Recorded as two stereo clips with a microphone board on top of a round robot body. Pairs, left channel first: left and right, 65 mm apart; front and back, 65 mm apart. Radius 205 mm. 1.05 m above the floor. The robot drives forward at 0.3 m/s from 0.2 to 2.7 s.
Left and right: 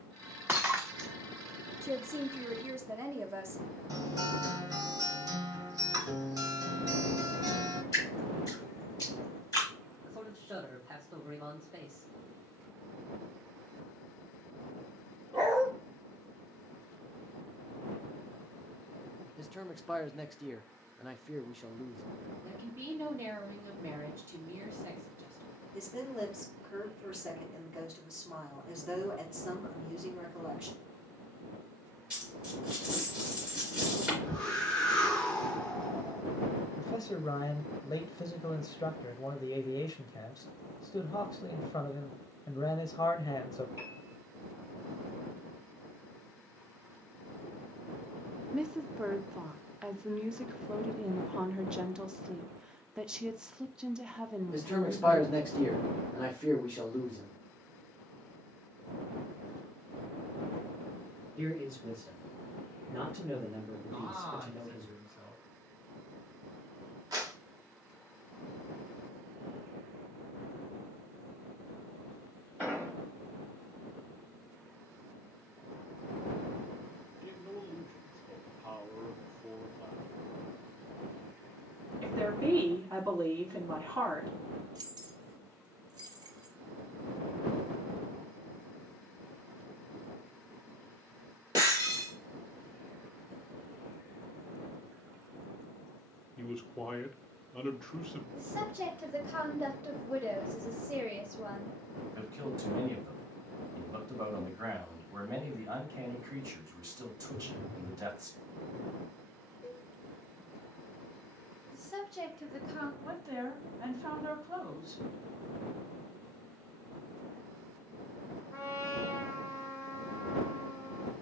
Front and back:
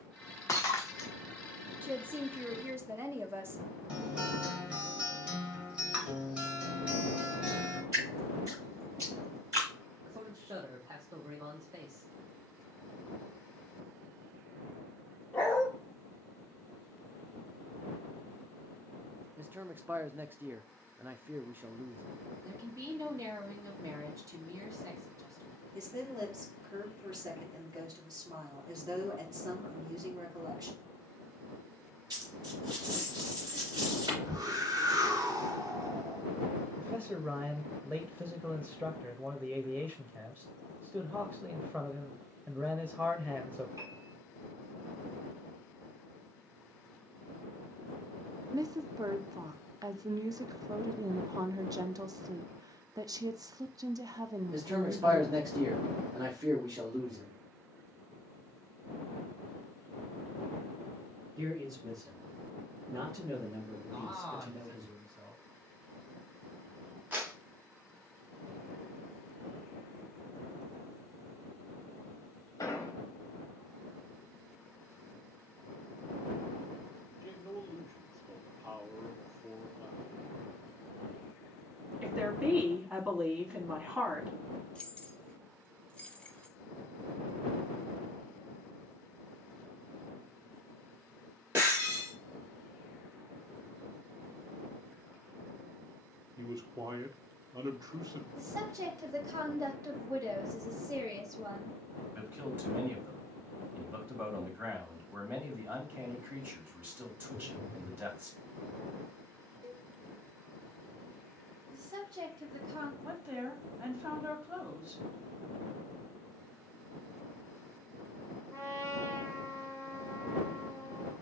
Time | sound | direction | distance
0.5 | breaking glass | 40° right | 1.3 m
1.8 | a woman speaking | 120° right | 1.1 m
3.9 | a guitar | 110° right | 1.9 m
7.9 | dripping | 140° left | 1.5 m
10.1 | a man speaking | 155° right | 1.0 m
15.3 | a dog barking | 75° right | 1.0 m
19.4 | a man speaking | 175° left | 0.6 m
22.4 | a woman speaking | 145° right | 1.8 m
25.7 | a woman speaking | 170° right | 2.5 m
32.1 | a dropped coin | 165° right | 3 m
34.2 | a whoosh | 165° left | 1.1 m
36.8 | a man speaking | 115° left | 0.6 m
43.8 | a piano | 160° right | 0.6 m
48.5 | a woman speaking | 170° right | 0.5 m
54.5 | a man speaking | 165° left | 1.5 m
61.4 | a man speaking | 155° right | 1.6 m
63.9 | a man speaking | 170° right | 3 m
67.1 | a clap | 120° right | 1.4 m
72.6 | an explosion | 15° right | 0.5 m
77.2 | a man speaking | 145° right | 2.5 m
82.0 | a woman speaking | 115° right | 2.5 m
84.8 | keys jangling | 75° right | 0.5 m
91.5 | breaking glass | 130° right | 1.1 m
96.4 | a man speaking | 170° left | 0.9 m
98.3 | a woman speaking | 150° right | 2.0 m
102.1 | a man speaking | 120° right | 2.5 m
107.3 | a phone buzzing | 125° right | 2 m
109.6 | a cowbell | 155° left | 0.6 m
111.7 | a woman speaking | straight behind | 1.9 m
113.0 | a woman speaking | 120° right | 2.5 m
118.5 | a trumpet | 170° left | 0.8 m